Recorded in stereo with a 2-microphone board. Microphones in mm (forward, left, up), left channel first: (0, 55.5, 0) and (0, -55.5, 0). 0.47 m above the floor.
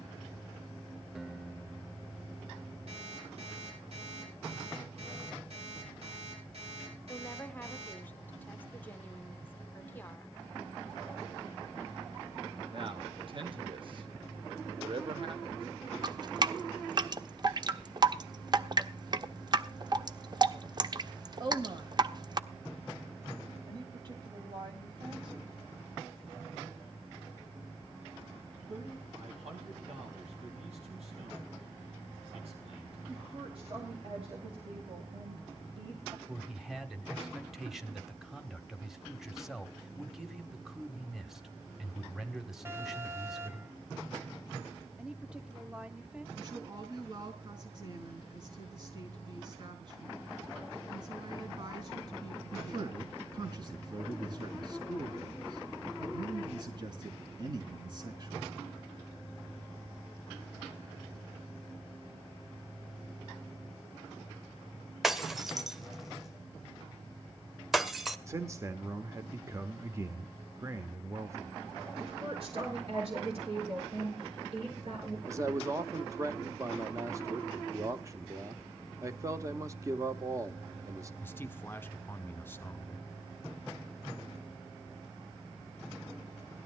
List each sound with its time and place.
1.1 s a guitar: 5° right (ahead or behind), 2 m
2.9 s an alarm clock: 65° right (ahead or behind), 7 m
7.1 s a woman speaking: 15° left (ahead or behind), 1.4 m
12.7 s a man speaking: 50° right (ahead or behind), 1.2 m
16.0 s dripping: 40° right (ahead or behind), 0.6 m
21.4 s a woman speaking: 40° right (ahead or behind), 2.5 m
23.7 s a woman speaking: 45° right (ahead or behind), 3 m
28.7 s a man speaking: 65° right (ahead or behind), 3.5 m
33.1 s a woman speaking: 55° right (ahead or behind), 3 m
36.3 s a man speaking: 5° right (ahead or behind), 1.4 m
42.6 s an alarm: 25° right (ahead or behind), 2.5 m
45.0 s a woman speaking: 10° right (ahead or behind), 0.7 m
46.4 s a woman speaking: 40° right (ahead or behind), 4.5 m
52.5 s a man speaking: 40° right (ahead or behind), 4.5 m
65.0 s breaking glass: centre (ahead or behind), 0.8 m
68.3 s a man speaking: 25° right (ahead or behind), 1.0 m
72.0 s a woman speaking: 65° right (ahead or behind), 8 m
75.3 s a man speaking: 25° right (ahead or behind), 0.8 m
81.2 s a man speaking: 20° left (ahead or behind), 1.1 m